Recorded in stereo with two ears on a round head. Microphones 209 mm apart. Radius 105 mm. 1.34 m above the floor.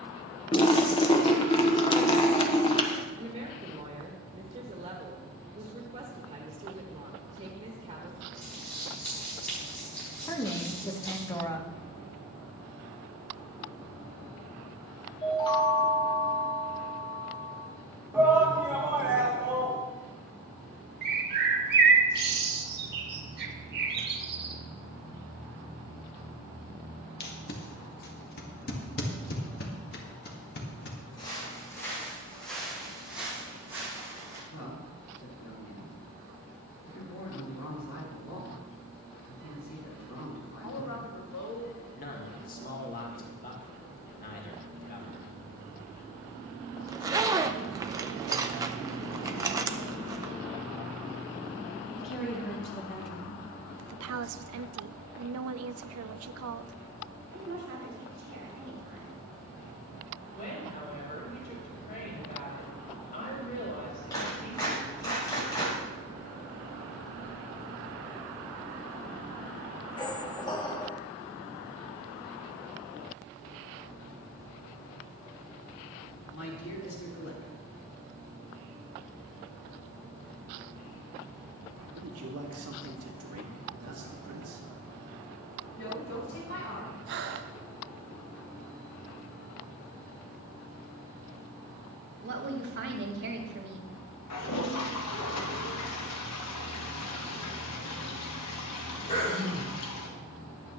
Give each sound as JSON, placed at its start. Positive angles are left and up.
{"t": 0.5, "sound": "a splash", "side_deg": 25, "distance_m": 1.2}
{"t": 3.2, "sound": "a woman speaking", "side_deg": -30, "distance_m": 2.0}
{"t": 8.4, "sound": "crumpling", "side_deg": 5, "distance_m": 5.0}
{"t": 10.3, "sound": "a woman speaking", "side_deg": 15, "distance_m": 1.4}
{"t": 15.2, "sound": "a chime", "side_deg": 20, "distance_m": 1.0}
{"t": 18.1, "sound": "a shout", "side_deg": -10, "distance_m": 3.0}
{"t": 21.0, "sound": "a bird", "side_deg": -50, "distance_m": 2.0}
{"t": 27.2, "sound": "tape being pulled", "side_deg": 50, "distance_m": 1.8}
{"t": 31.2, "sound": "footsteps", "side_deg": 20, "distance_m": 4.5}
{"t": 34.5, "sound": "a man speaking", "side_deg": 85, "distance_m": 5.5}
{"t": 40.6, "sound": "a woman speaking", "side_deg": 85, "distance_m": 2.5}
{"t": 42.0, "sound": "a man speaking", "side_deg": 40, "distance_m": 1.9}
{"t": 46.9, "sound": "a zipper", "side_deg": -15, "distance_m": 0.7}
{"t": 52.0, "sound": "a woman speaking", "side_deg": 45, "distance_m": 3.5}
{"t": 53.8, "sound": "a woman speaking", "side_deg": -75, "distance_m": 0.7}
{"t": 57.3, "sound": "a woman speaking", "side_deg": -50, "distance_m": 6.0}
{"t": 60.3, "sound": "a woman speaking", "side_deg": 40, "distance_m": 6.0}
{"t": 64.1, "sound": "a clap", "side_deg": 20, "distance_m": 5.5}
{"t": 70.0, "sound": "a squeak", "side_deg": 20, "distance_m": 1.0}
{"t": 76.3, "sound": "a man speaking", "side_deg": 80, "distance_m": 4.0}
{"t": 82.0, "sound": "a man speaking", "side_deg": -75, "distance_m": 2.0}
{"t": 85.7, "sound": "a woman speaking", "side_deg": 65, "distance_m": 6.5}
{"t": 87.1, "sound": "breathing", "side_deg": -50, "distance_m": 0.8}
{"t": 92.2, "sound": "a woman speaking", "side_deg": -55, "distance_m": 2.0}
{"t": 94.3, "sound": "a toilet flushing", "side_deg": 85, "distance_m": 1.6}
{"t": 99.1, "sound": "throat clearing", "side_deg": 30, "distance_m": 3.5}